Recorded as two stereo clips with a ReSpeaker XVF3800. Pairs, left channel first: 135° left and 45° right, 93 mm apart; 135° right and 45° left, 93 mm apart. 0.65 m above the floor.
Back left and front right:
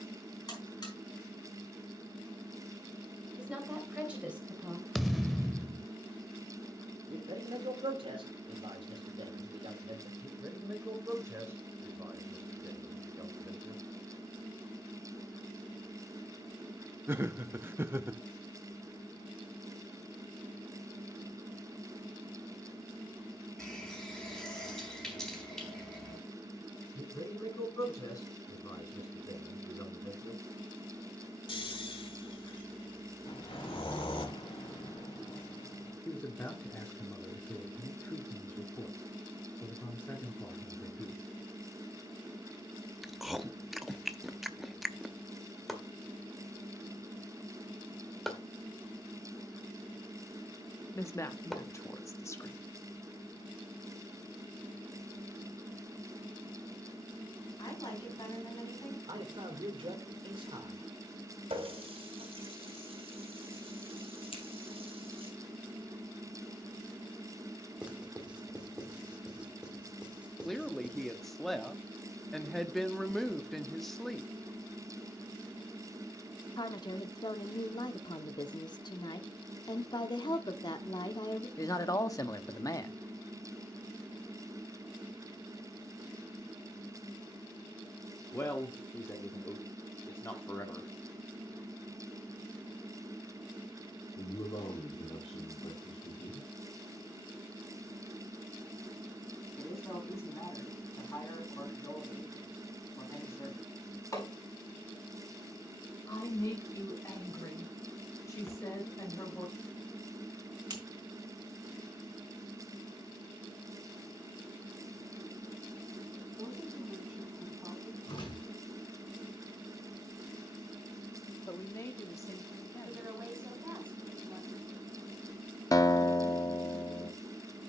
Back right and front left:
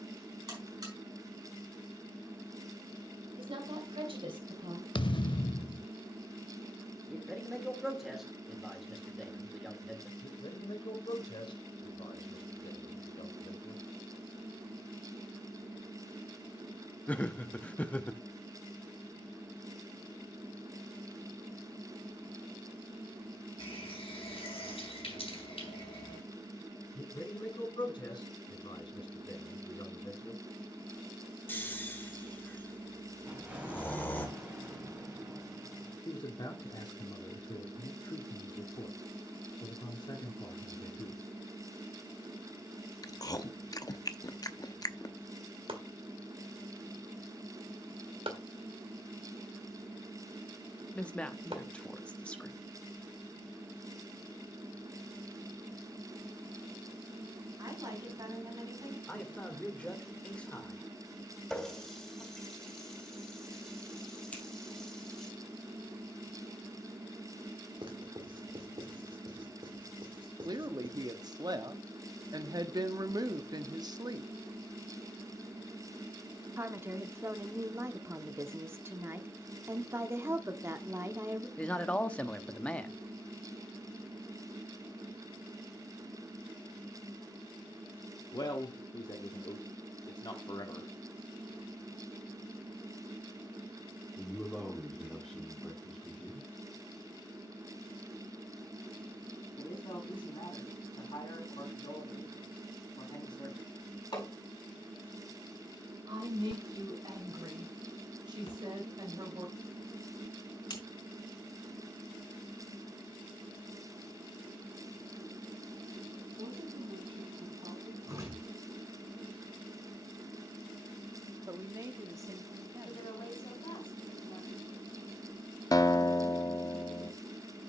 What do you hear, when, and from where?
0.5 s a buzzer: 95° left, 4.5 m
3.4 s a woman speaking: 30° left, 3.5 m
5.0 s a thud: 135° right, 0.5 m
7.1 s a man speaking: 40° right, 2.5 m
10.2 s a man speaking: 105° right, 2.5 m
17.1 s laughter: 75° right, 0.6 m
23.6 s a running tap: 140° right, 4 m
26.9 s a man speaking: 170° right, 5.5 m
31.5 s snoring: 160° left, 1.5 m
33.3 s an explosion: 120° left, 4 m
36.0 s a man speaking: 160° right, 1.7 m
43.0 s chewing: 130° right, 0.7 m
45.7 s chopping: 45° left, 1.7 m
51.0 s a woman speaking: 155° left, 1.1 m
57.6 s a woman speaking: 90° left, 4.5 m
59.1 s a man speaking: 55° right, 3 m
61.5 s a running tap: 50° right, 2.5 m
64.3 s scissors: 150° left, 3 m
67.8 s writing: 35° left, 1.9 m
70.5 s a woman speaking: 50° left, 0.8 m
76.6 s a woman speaking: 105° left, 1.0 m
81.6 s a man speaking: 155° left, 0.9 m
88.3 s a man speaking: 165° right, 1.1 m
94.2 s a man speaking: 140° left, 2 m
99.6 s a man speaking: 170° right, 5 m
104.1 s hammering: 170° right, 5 m
106.1 s a woman speaking: 80° left, 3.5 m
108.5 s a splash: 155° right, 4 m
110.7 s scissors: 90° right, 3.5 m
116.4 s a woman speaking: 35° left, 4 m
118.1 s a whoosh: 100° left, 6 m
121.5 s a woman speaking: 90° left, 0.9 m
122.8 s a woman speaking: 115° right, 4 m
125.7 s a guitar: straight behind, 0.6 m